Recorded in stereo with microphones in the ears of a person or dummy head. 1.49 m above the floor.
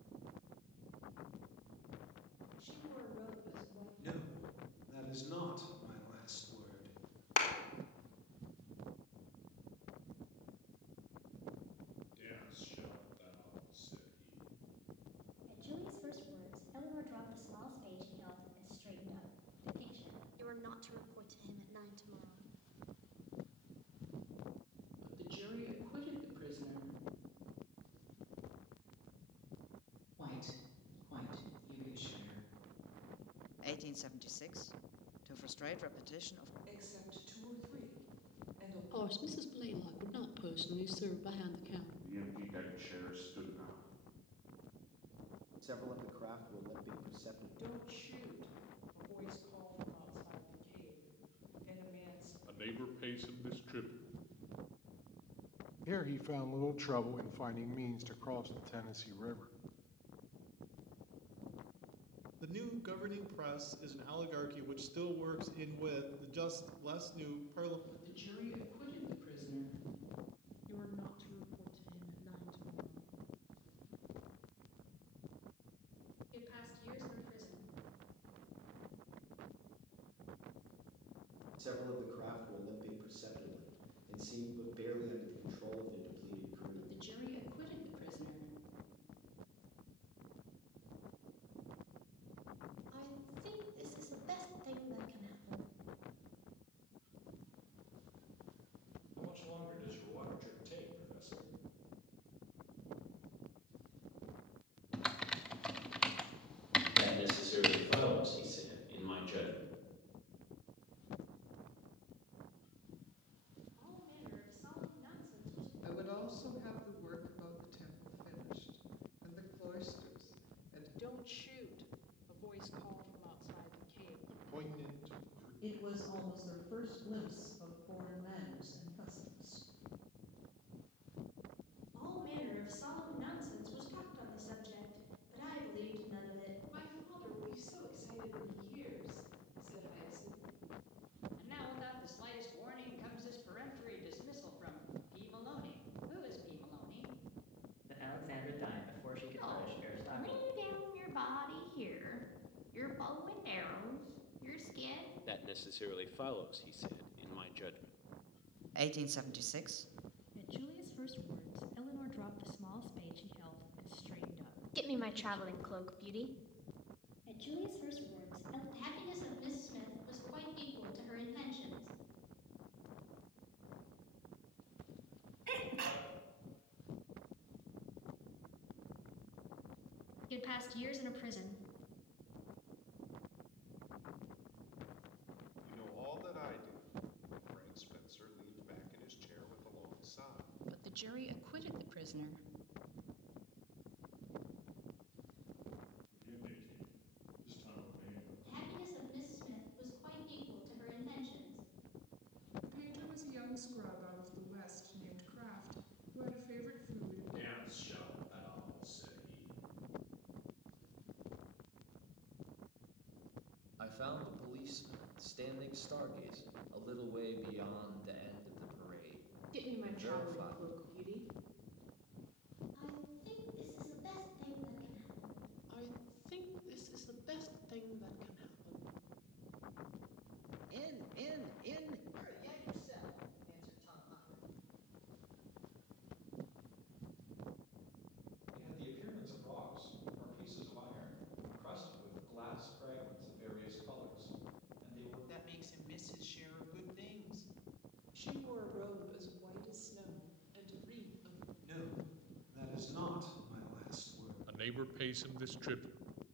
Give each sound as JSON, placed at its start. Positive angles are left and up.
{"t": 2.6, "sound": "a woman speaking", "side_deg": 50, "distance_m": 4.0}
{"t": 4.0, "sound": "a man speaking", "side_deg": 85, "distance_m": 4.0}
{"t": 7.4, "sound": "a clap", "side_deg": 35, "distance_m": 1.4}
{"t": 12.2, "sound": "a man speaking", "side_deg": 50, "distance_m": 6.5}
{"t": 15.5, "sound": "a woman speaking", "side_deg": -15, "distance_m": 3.5}
{"t": 20.4, "sound": "a woman speaking", "side_deg": -65, "distance_m": 1.1}
{"t": 25.0, "sound": "a woman speaking", "side_deg": -25, "distance_m": 3.5}
{"t": 30.2, "sound": "a woman speaking", "side_deg": 75, "distance_m": 3.5}
{"t": 33.6, "sound": "a man speaking", "side_deg": 70, "distance_m": 0.6}
{"t": 36.7, "sound": "a woman speaking", "side_deg": -10, "distance_m": 4.5}
{"t": 38.9, "sound": "a woman speaking", "side_deg": 50, "distance_m": 1.3}
{"t": 42.0, "sound": "a man speaking", "side_deg": -15, "distance_m": 2.0}
{"t": 45.6, "sound": "a man speaking", "side_deg": -25, "distance_m": 0.9}
{"t": 47.6, "sound": "a woman speaking", "side_deg": 45, "distance_m": 3.0}
{"t": 52.5, "sound": "a man speaking", "side_deg": 5, "distance_m": 1.2}
{"t": 55.9, "sound": "a man speaking", "side_deg": 15, "distance_m": 0.5}
{"t": 62.4, "sound": "a man speaking", "side_deg": -55, "distance_m": 1.0}
{"t": 67.9, "sound": "a woman speaking", "side_deg": 75, "distance_m": 7.0}
{"t": 70.7, "sound": "a woman speaking", "side_deg": 30, "distance_m": 1.9}
{"t": 76.3, "sound": "a woman speaking", "side_deg": 65, "distance_m": 5.0}
{"t": 81.6, "sound": "a man speaking", "side_deg": -25, "distance_m": 2.5}
{"t": 86.8, "sound": "a woman speaking", "side_deg": 55, "distance_m": 3.5}
{"t": 92.9, "sound": "a woman speaking", "side_deg": -45, "distance_m": 2.5}
{"t": 99.2, "sound": "a man speaking", "side_deg": 35, "distance_m": 4.5}
{"t": 104.9, "sound": "typing on a keyboard", "side_deg": 0, "distance_m": 0.5}
{"t": 107.0, "sound": "a man speaking", "side_deg": 30, "distance_m": 5.5}
{"t": 113.8, "sound": "a woman speaking", "side_deg": -20, "distance_m": 5.5}
{"t": 115.8, "sound": "a woman speaking", "side_deg": 80, "distance_m": 1.9}
{"t": 121.0, "sound": "a woman speaking", "side_deg": 60, "distance_m": 1.7}
{"t": 124.3, "sound": "a man speaking", "side_deg": -10, "distance_m": 2.5}
{"t": 125.6, "sound": "a woman speaking", "side_deg": 20, "distance_m": 2.5}
{"t": 131.9, "sound": "a woman speaking", "side_deg": 50, "distance_m": 5.5}
{"t": 136.7, "sound": "a woman speaking", "side_deg": 55, "distance_m": 8.0}
{"t": 141.4, "sound": "a man speaking", "side_deg": 80, "distance_m": 2.5}
{"t": 147.9, "sound": "a man speaking", "side_deg": 40, "distance_m": 2.5}
{"t": 149.4, "sound": "a woman speaking", "side_deg": 50, "distance_m": 2.0}
{"t": 155.3, "sound": "a man speaking", "side_deg": 20, "distance_m": 0.5}
{"t": 158.8, "sound": "a man speaking", "side_deg": -75, "distance_m": 0.7}
{"t": 160.3, "sound": "a woman speaking", "side_deg": 30, "distance_m": 1.6}
{"t": 164.8, "sound": "a woman speaking", "side_deg": -5, "distance_m": 0.8}
{"t": 167.3, "sound": "a woman speaking", "side_deg": 40, "distance_m": 4.0}
{"t": 168.7, "sound": "a woman speaking", "side_deg": 80, "distance_m": 6.0}
{"t": 175.5, "sound": "a sneeze", "side_deg": -55, "distance_m": 2.0}
{"t": 180.3, "sound": "a woman speaking", "side_deg": 35, "distance_m": 1.9}
{"t": 185.7, "sound": "a man speaking", "side_deg": 55, "distance_m": 1.9}
{"t": 190.7, "sound": "a woman speaking", "side_deg": -80, "distance_m": 0.7}
{"t": 196.1, "sound": "a man speaking", "side_deg": 65, "distance_m": 8.0}
{"t": 198.4, "sound": "a woman speaking", "side_deg": 65, "distance_m": 5.0}
{"t": 202.6, "sound": "a woman speaking", "side_deg": -55, "distance_m": 3.0}
{"t": 207.3, "sound": "a man speaking", "side_deg": 75, "distance_m": 4.5}
{"t": 213.8, "sound": "a man speaking", "side_deg": -55, "distance_m": 1.5}
{"t": 219.5, "sound": "a woman speaking", "side_deg": -50, "distance_m": 0.9}
{"t": 222.7, "sound": "a woman speaking", "side_deg": 55, "distance_m": 4.5}
{"t": 225.7, "sound": "a woman speaking", "side_deg": 70, "distance_m": 2.0}
{"t": 230.7, "sound": "a man speaking", "side_deg": -65, "distance_m": 0.6}
{"t": 232.1, "sound": "a man speaking", "side_deg": 30, "distance_m": 6.5}
{"t": 238.5, "sound": "a man speaking", "side_deg": -5, "distance_m": 5.0}
{"t": 245.3, "sound": "a woman speaking", "side_deg": 60, "distance_m": 2.5}
{"t": 248.2, "sound": "a woman speaking", "side_deg": -35, "distance_m": 2.0}
{"t": 251.6, "sound": "a man speaking", "side_deg": -45, "distance_m": 3.5}
{"t": 254.5, "sound": "a man speaking", "side_deg": -70, "distance_m": 0.6}